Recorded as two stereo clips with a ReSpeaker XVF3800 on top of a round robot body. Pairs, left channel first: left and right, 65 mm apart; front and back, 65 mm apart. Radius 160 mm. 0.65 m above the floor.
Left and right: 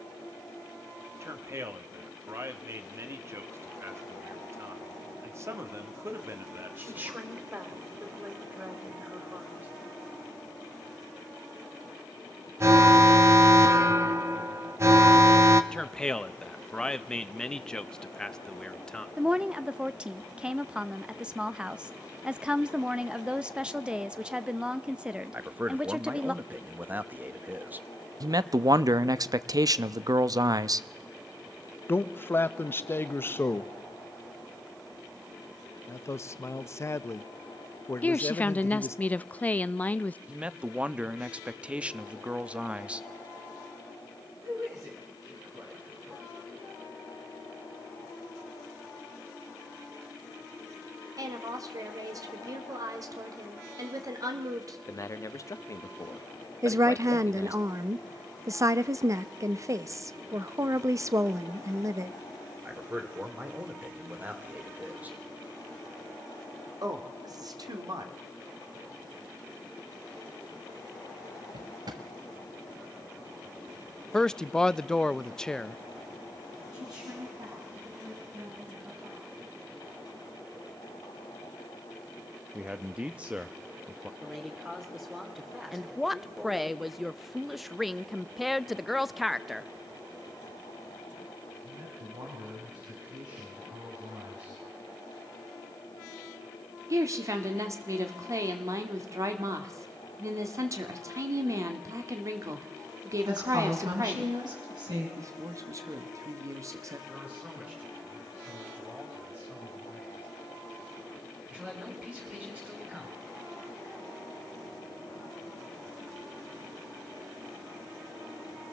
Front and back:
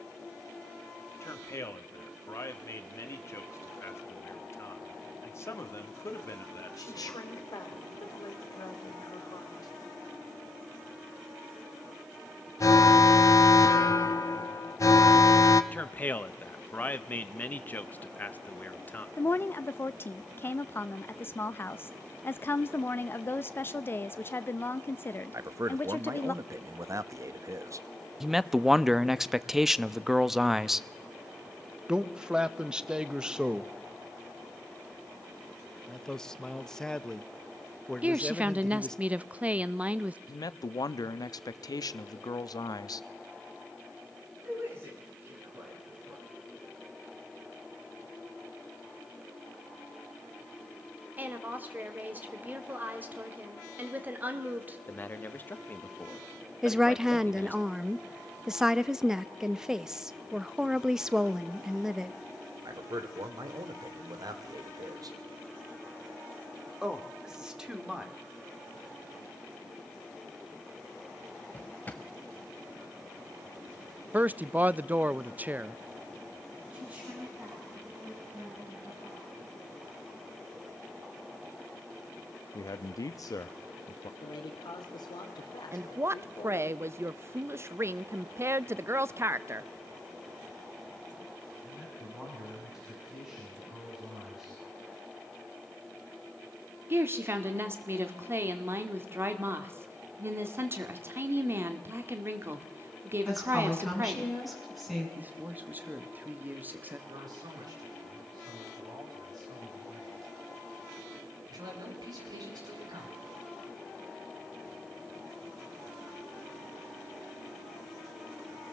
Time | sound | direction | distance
1.2 | a man speaking | 45° right | 2 m
6.8 | a woman speaking | 30° right | 3.5 m
12.6 | an alarm | 40° right | 1.2 m
15.7 | a man speaking | 20° left | 1.2 m
19.2 | a woman speaking | 25° right | 0.9 m
25.3 | a man speaking | 150° right | 0.8 m
28.2 | a man speaking | 95° right | 0.8 m
31.9 | a man speaking | 110° left | 1.3 m
35.9 | a man speaking | 75° left | 1.0 m
38.0 | a woman speaking | 130° left | 0.7 m
40.3 | a man speaking | 15° right | 1.0 m
44.4 | a man speaking | 130° right | 9.5 m
51.2 | a woman speaking | 120° right | 2.5 m
54.9 | a man speaking | 55° left | 1.5 m
56.6 | a woman speaking | 100° right | 0.9 m
62.6 | a man speaking | 155° right | 2 m
66.8 | a man speaking | 100° right | 2.5 m
71.5 | a drawer | 70° right | 1.0 m
74.1 | a man speaking | 160° left | 0.6 m
76.7 | a woman speaking | 110° right | 7 m
82.5 | a man speaking | 20° right | 0.9 m
84.2 | a man speaking | 10° right | 2 m
85.7 | a woman speaking | 175° right | 0.5 m
91.6 | a man speaking | 100° right | 7.5 m
96.9 | a woman speaking | 130° right | 2 m
103.2 | a woman speaking | 90° right | 8.5 m
105.2 | a man speaking | 120° right | 1.3 m
107.1 | a man speaking | 160° right | 8.5 m
111.5 | a man speaking | 160° right | 10 m